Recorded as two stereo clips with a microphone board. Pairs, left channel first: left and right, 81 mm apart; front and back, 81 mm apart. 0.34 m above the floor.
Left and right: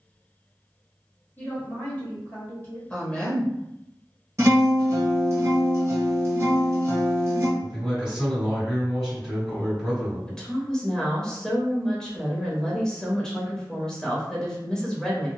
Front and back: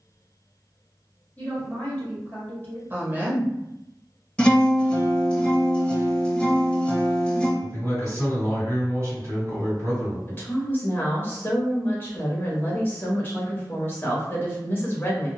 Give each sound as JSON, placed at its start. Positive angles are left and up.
{"t": 1.4, "sound": "a woman speaking", "azimuth_deg": 45, "distance_m": 1.7}
{"t": 2.9, "sound": "a woman speaking", "azimuth_deg": 155, "distance_m": 0.9}
{"t": 4.4, "sound": "a guitar", "azimuth_deg": -70, "distance_m": 1.3}
{"t": 7.6, "sound": "a man speaking", "azimuth_deg": -170, "distance_m": 2.0}
{"t": 10.3, "sound": "a woman speaking", "azimuth_deg": 20, "distance_m": 1.0}